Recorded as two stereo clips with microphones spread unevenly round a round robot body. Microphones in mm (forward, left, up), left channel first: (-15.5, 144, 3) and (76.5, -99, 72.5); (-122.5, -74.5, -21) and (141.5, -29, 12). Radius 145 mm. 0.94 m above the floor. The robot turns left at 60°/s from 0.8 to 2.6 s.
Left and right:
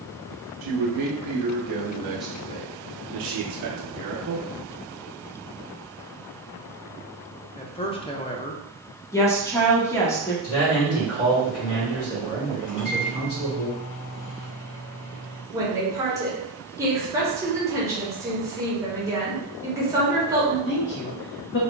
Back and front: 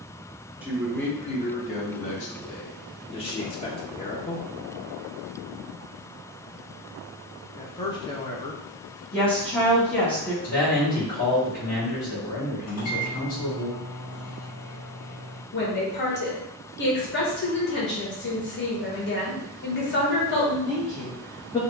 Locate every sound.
0.6 s a man speaking: 75° right, 1.0 m; by 2.8 s 175° left, 1.0 m
3.1 s a man speaking: 105° right, 0.5 m
7.6 s a man speaking: 135° left, 0.5 m
9.1 s a woman speaking: 130° left, 0.9 m
10.4 s a man speaking: 130° left, 1.9 m
12.7 s a microwave: 150° left, 1.2 m
15.5 s a woman speaking: 160° right, 1.0 m
20.7 s a woman speaking: 115° left, 0.6 m